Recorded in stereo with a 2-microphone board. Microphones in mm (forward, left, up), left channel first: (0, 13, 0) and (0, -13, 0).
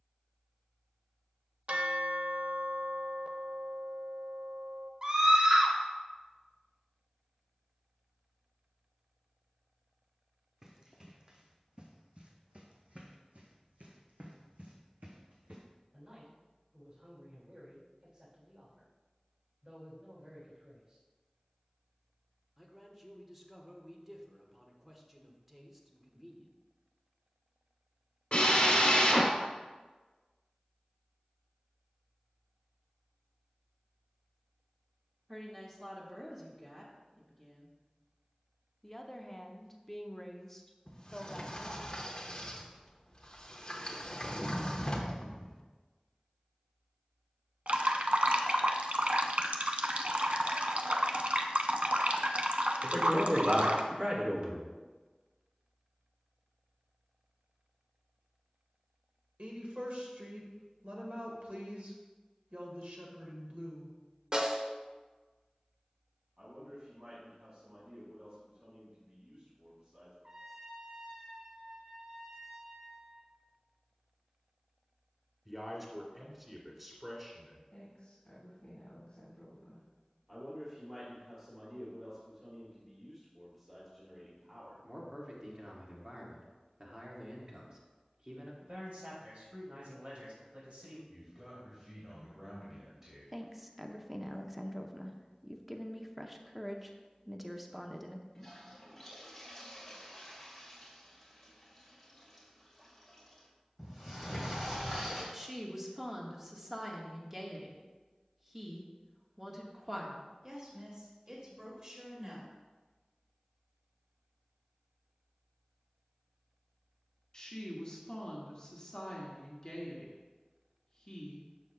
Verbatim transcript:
The knight, who was hungry and weary, accepted the offer, though with no very good grace. I grant you we discover we differ upon a question of taste and convenience. Pretty nice lot of burros you've got, he began. The other hand, being raised, filled out the It's incredibly loud. Try to get over it. eighty-first Street, let him out, please, yelled the shepherd in blue. I wonder if you might have some idea of what else plutonium could be used for besides... The eyes were empty of expression. Thanks. Are with me now, Alexandrova. I wonder if you might have some idea of what else plutonium could be used for besides generating power. More perfect economic environment. The higher the incomes. Even a... The Baron sat there, scrutinizing ledgers like a city... You've got your feet on the ground again, Tig. Thanks, Agrafena Alexandrovna. You've given me fresh courage, Mitty responded in a... She was fond of society and gaiety. He wanted quiet. Yes, miss, it's broke sure enough. She was fond of society and gaiety. He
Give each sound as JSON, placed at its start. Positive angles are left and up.
{"t": 1.7, "sound": "a bell", "side_deg": -65, "distance_m": 0.6}
{"t": 5.0, "sound": "a scream", "side_deg": -35, "distance_m": 0.8}
{"t": 10.6, "sound": "running footsteps", "side_deg": -30, "distance_m": 1.8}
{"t": 15.9, "sound": "a man speaking", "side_deg": -40, "distance_m": 3.5}
{"t": 22.6, "sound": "a man speaking", "side_deg": -5, "distance_m": 1.2}
{"t": 28.3, "sound": "a drill", "side_deg": 45, "distance_m": 2.0}
{"t": 35.3, "sound": "a woman speaking", "side_deg": -15, "distance_m": 1.2}
{"t": 38.8, "sound": "a woman speaking", "side_deg": 15, "distance_m": 0.6}
{"t": 40.9, "sound": "a sliding door", "side_deg": 35, "distance_m": 1.0}
{"t": 47.7, "sound": "dripping", "side_deg": -60, "distance_m": 0.7}
{"t": 52.8, "sound": "a man speaking", "side_deg": -45, "distance_m": 1.5}
{"t": 59.4, "sound": "a woman speaking", "side_deg": -65, "distance_m": 1.7}
{"t": 64.3, "sound": "a snare drum", "side_deg": -30, "distance_m": 0.8}
{"t": 66.4, "sound": "a man speaking", "side_deg": -65, "distance_m": 3.0}
{"t": 70.2, "sound": "a trumpet", "side_deg": -35, "distance_m": 2.5}
{"t": 75.5, "sound": "a man speaking", "side_deg": -10, "distance_m": 2.0}
{"t": 77.7, "sound": "a woman speaking", "side_deg": 60, "distance_m": 2.5}
{"t": 80.3, "sound": "a man speaking", "side_deg": -15, "distance_m": 1.7}
{"t": 84.8, "sound": "a man speaking", "side_deg": -35, "distance_m": 1.4}
{"t": 88.6, "sound": "a man speaking", "side_deg": -55, "distance_m": 3.5}
{"t": 91.1, "sound": "a man speaking", "side_deg": -10, "distance_m": 2.5}
{"t": 93.3, "sound": "a woman speaking", "side_deg": -10, "distance_m": 0.6}
{"t": 98.3, "sound": "a toilet flushing", "side_deg": 10, "distance_m": 2.0}
{"t": 103.8, "sound": "a sliding door", "side_deg": -5, "distance_m": 3.0}
{"t": 105.3, "sound": "a woman speaking", "side_deg": -20, "distance_m": 1.1}
{"t": 110.4, "sound": "a woman speaking", "side_deg": -35, "distance_m": 2.0}
{"t": 117.3, "sound": "a woman speaking", "side_deg": 30, "distance_m": 1.2}